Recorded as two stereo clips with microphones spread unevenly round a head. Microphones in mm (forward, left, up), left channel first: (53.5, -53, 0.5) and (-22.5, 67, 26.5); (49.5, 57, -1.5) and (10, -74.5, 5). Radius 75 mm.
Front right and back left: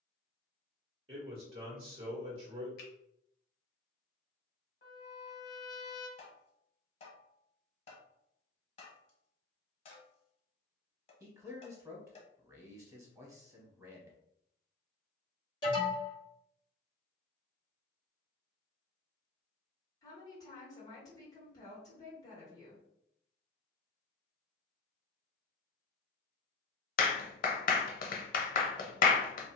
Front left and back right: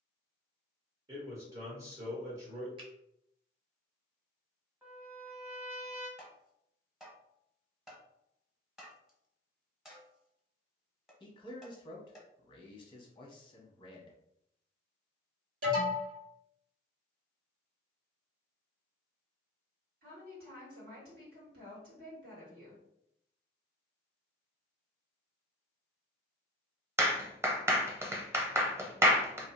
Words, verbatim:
It was done so adroitly. He cleared his throat, raised his voice, and read. How many times am I to be compelled to beg that of you?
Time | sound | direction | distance
1.1 | a man speaking | straight behind | 1.4 m
2.8 | a finger snap | 55° right | 0.9 m
4.8 | a trumpet | 40° right | 1.1 m
6.2 | tapping | 25° right | 1.0 m
11.2 | a man speaking | 55° left | 0.8 m
15.6 | an alarm | 100° right | 1.7 m
20.0 | a woman speaking | 120° right | 1.7 m
27.0 | a clap | 35° right | 0.7 m